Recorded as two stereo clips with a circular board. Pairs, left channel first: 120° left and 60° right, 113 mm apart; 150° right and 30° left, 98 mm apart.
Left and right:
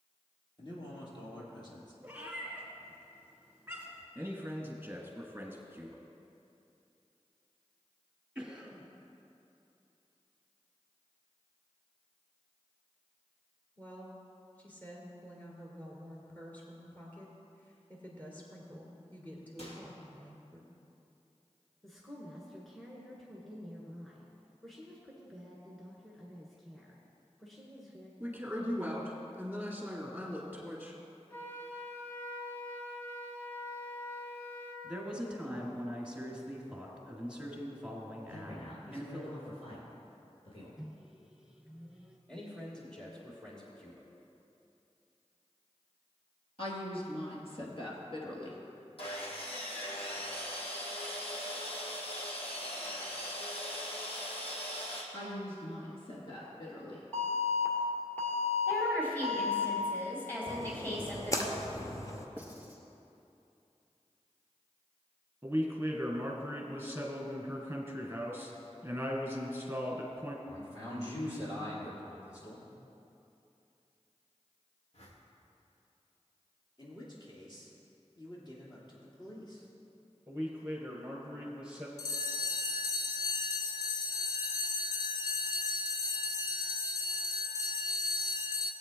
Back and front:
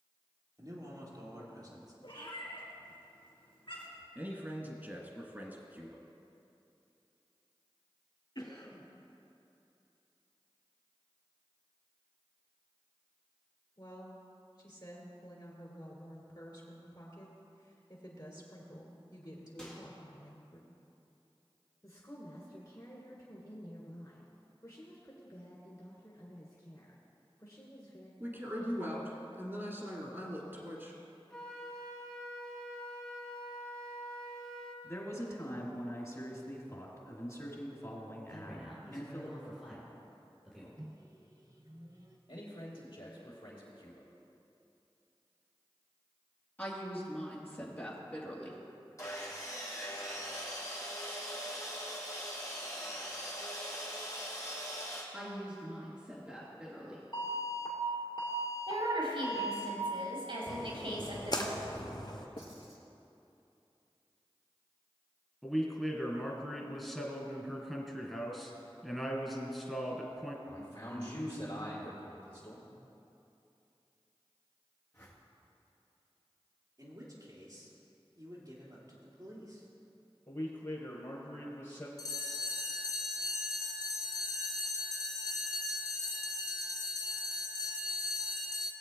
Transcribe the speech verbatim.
and knew almost all our cousins. Many friends of Jeff's were friends of Cuba. Well, she said, pulling out her well-worn purse from her pocket, if it does sprinkle, you get into a problem. The schoolmaster carried her to an inn nearby, where she was put to bed and doctored under his care, for she was very... We carried you out, and then I saw your eyelid twitch. There was a time when I seriously thought of inserting the following ad and fill out the file. Any friends of Jeff's were friends of Cuba. I used mine, said Beth bitterly. I used mine, said Beth bitterly. There were a few instances, as in the case of the... A week later, Marguerite was settled in her country house, and I was installed at Point... I found you, said I, in her pistol. In which case, you would give him up to the police. A week later, Marguerite was settled...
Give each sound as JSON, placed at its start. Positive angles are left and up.
{"t": 0.6, "sound": "a man speaking", "azimuth_deg": 75, "distance_m": 2.5}
{"t": 2.0, "sound": "a cat meowing", "azimuth_deg": -135, "distance_m": 2.5}
{"t": 4.2, "sound": "a man speaking", "azimuth_deg": -10, "distance_m": 1.5}
{"t": 8.3, "sound": "a cough", "azimuth_deg": -140, "distance_m": 2.5}
{"t": 13.8, "sound": "a woman speaking", "azimuth_deg": -170, "distance_m": 2.5}
{"t": 19.6, "sound": "a microwave", "azimuth_deg": 130, "distance_m": 3.5}
{"t": 21.8, "sound": "a woman speaking", "azimuth_deg": -155, "distance_m": 1.4}
{"t": 28.2, "sound": "a woman speaking", "azimuth_deg": 0, "distance_m": 1.8}
{"t": 31.3, "sound": "a flute", "azimuth_deg": 155, "distance_m": 1.6}
{"t": 34.8, "sound": "a woman speaking", "azimuth_deg": -135, "distance_m": 1.8}
{"t": 38.3, "sound": "a man speaking", "azimuth_deg": 125, "distance_m": 3.0}
{"t": 40.8, "sound": "a microwave", "azimuth_deg": 25, "distance_m": 1.1}
{"t": 42.3, "sound": "a man speaking", "azimuth_deg": -155, "distance_m": 3.0}
{"t": 46.6, "sound": "a woman speaking", "azimuth_deg": 145, "distance_m": 2.0}
{"t": 49.0, "sound": "sawing", "azimuth_deg": 155, "distance_m": 2.0}
{"t": 55.1, "sound": "a woman speaking", "azimuth_deg": 110, "distance_m": 1.8}
{"t": 57.1, "sound": "an alarm", "azimuth_deg": -165, "distance_m": 2.0}
{"t": 58.7, "sound": "a woman speaking", "azimuth_deg": 45, "distance_m": 3.5}
{"t": 60.5, "sound": "a splash", "azimuth_deg": 180, "distance_m": 0.9}
{"t": 62.4, "sound": "writing", "azimuth_deg": -130, "distance_m": 2.5}
{"t": 65.4, "sound": "a man speaking", "azimuth_deg": -65, "distance_m": 1.1}
{"t": 70.5, "sound": "a man speaking", "azimuth_deg": 165, "distance_m": 3.5}
{"t": 74.9, "sound": "a whoosh", "azimuth_deg": 145, "distance_m": 3.0}
{"t": 76.8, "sound": "a man speaking", "azimuth_deg": 75, "distance_m": 2.5}
{"t": 80.3, "sound": "a man speaking", "azimuth_deg": -135, "distance_m": 1.4}
{"t": 82.0, "sound": "a bell", "azimuth_deg": 170, "distance_m": 0.8}